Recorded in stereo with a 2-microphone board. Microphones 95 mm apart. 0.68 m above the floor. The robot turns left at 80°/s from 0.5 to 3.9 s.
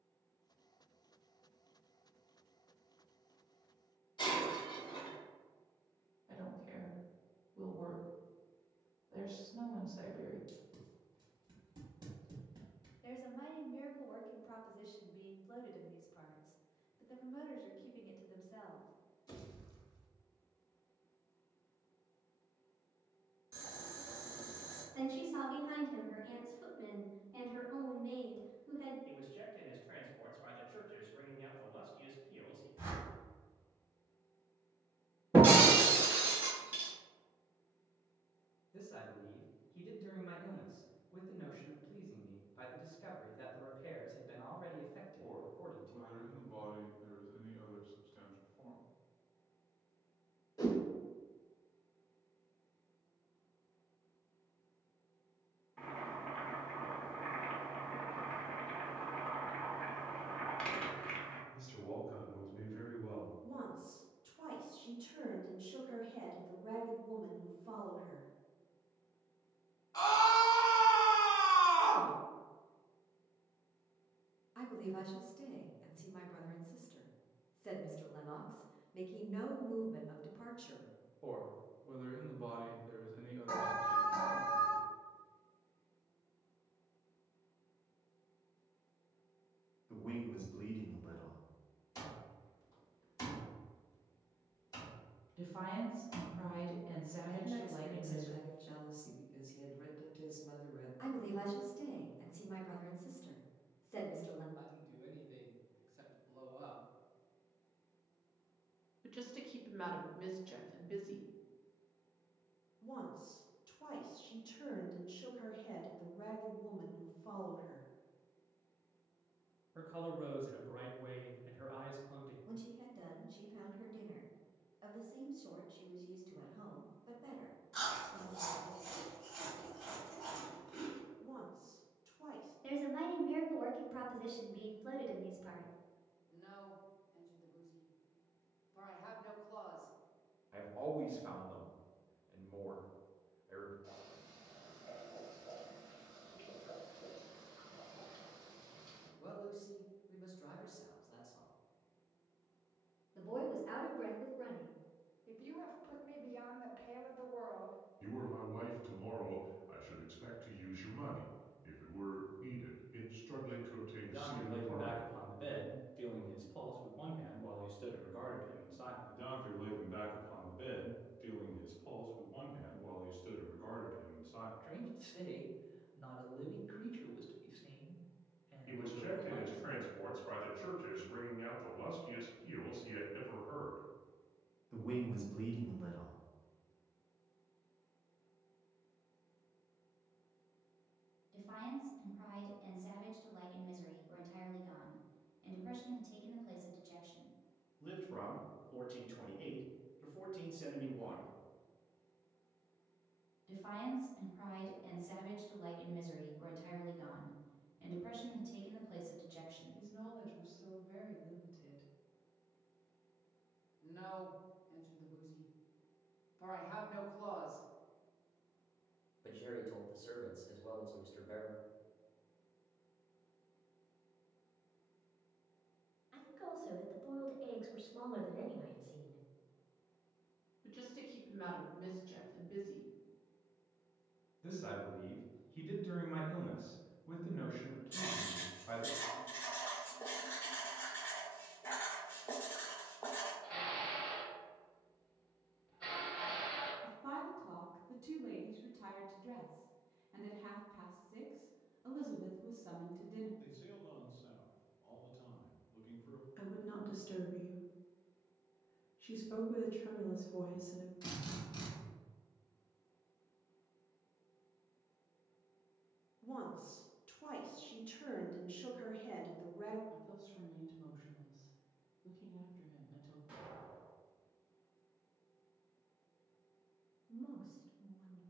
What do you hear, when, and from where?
4.2 s breaking glass: 50° left (ahead or behind), 0.6 m
6.3 s a woman speaking: 45° right (ahead or behind), 1.5 m
10.5 s tape being pulled: 50° right (ahead or behind), 0.9 m
13.0 s a woman speaking: 40° left (ahead or behind), 0.7 m
19.3 s a pop: 40° left (ahead or behind), 0.6 m
23.5 s boiling: 20° right (ahead or behind), 1.5 m
24.9 s a woman speaking: 30° right (ahead or behind), 1.6 m
29.1 s a man speaking: 40° right (ahead or behind), 1.4 m
32.8 s a whoosh: 25° right (ahead or behind), 1.6 m
35.3 s breaking glass: 20° right (ahead or behind), 1.1 m
38.7 s a man speaking: 35° left (ahead or behind), 0.7 m
45.2 s a man speaking: 10° right (ahead or behind), 1.5 m
50.6 s a whoosh: 40° left (ahead or behind), 0.5 m
55.8 s boiling: 10° left (ahead or behind), 0.7 m
61.5 s a man speaking: 10° left (ahead or behind), 0.8 m
63.4 s a woman speaking: 55° right (ahead or behind), 0.9 m
69.9 s a scream: 40° left (ahead or behind), 0.7 m
74.5 s a woman speaking: 10° left (ahead or behind), 0.6 m
81.2 s a man speaking: 15° right (ahead or behind), 0.6 m
83.5 s an alarm: 20° left (ahead or behind), 0.8 m
89.9 s a man speaking: 15° left (ahead or behind), 0.9 m
92.0 s an alarm clock: 40° left (ahead or behind), 0.9 m
95.4 s a woman speaking: 20° right (ahead or behind), 0.9 m
97.3 s a woman speaking: 10° left (ahead or behind), 1.0 m
101.0 s a woman speaking: 30° left (ahead or behind), 0.7 m
104.5 s a man speaking: 35° right (ahead or behind), 0.7 m
109.0 s a woman speaking: 10° right (ahead or behind), 0.6 m
112.8 s a woman speaking: 50° left (ahead or behind), 0.7 m
119.8 s a man speaking: 25° right (ahead or behind), 0.6 m
122.5 s a woman speaking: 50° right (ahead or behind), 0.9 m
127.7 s chewing: 5° left (ahead or behind), 1.2 m
131.2 s a woman speaking: 40° right (ahead or behind), 0.8 m
132.6 s a woman speaking: 5° right (ahead or behind), 0.9 m
136.3 s a woman speaking: 35° left (ahead or behind), 0.7 m
140.5 s a man speaking: 25° right (ahead or behind), 0.6 m
143.8 s boiling: 40° right (ahead or behind), 1.5 m
149.2 s a man speaking: 35° left (ahead or behind), 0.7 m
153.2 s a woman speaking: 30° left (ahead or behind), 1.2 m
155.3 s a woman speaking: 20° right (ahead or behind), 0.7 m
158.0 s a man speaking: 20° right (ahead or behind), 1.8 m
164.0 s a man speaking: 10° left (ahead or behind), 0.7 m
169.1 s a man speaking: 15° left (ahead or behind), 1.0 m
174.6 s a man speaking: 10° left (ahead or behind), 0.8 m
178.7 s a man speaking: 40° left (ahead or behind), 1.1 m
184.7 s a man speaking: centre (ahead or behind), 0.8 m
191.3 s a woman speaking: 40° right (ahead or behind), 1.3 m
197.8 s a man speaking: 10° left (ahead or behind), 1.1 m
203.5 s a woman speaking: 20° right (ahead or behind), 1.7 m
209.7 s a woman speaking: 20° right (ahead or behind), 1.7 m
213.8 s a woman speaking: 30° left (ahead or behind), 0.7 m
219.2 s a man speaking: 30° left (ahead or behind), 0.7 m
226.1 s a woman speaking: 10° right (ahead or behind), 0.9 m
230.6 s a woman speaking: 40° left (ahead or behind), 1.5 m
234.4 s a man speaking: 20° left (ahead or behind), 0.9 m
237.9 s writing: 20° left (ahead or behind), 0.5 m
243.4 s dishes clattering: 10° left (ahead or behind), 1.1 m
246.8 s a woman speaking: 35° right (ahead or behind), 0.6 m
253.4 s a man speaking: 25° left (ahead or behind), 0.7 m
256.4 s a woman speaking: 20° left (ahead or behind), 0.6 m
261.0 s a drill: 50° left (ahead or behind), 0.6 m
266.2 s a woman speaking: 15° left (ahead or behind), 0.6 m
269.9 s a woman speaking: 40° left (ahead or behind), 1.2 m
273.3 s an explosion: 15° right (ahead or behind), 1.0 m
277.1 s a woman speaking: 35° left (ahead or behind), 1.2 m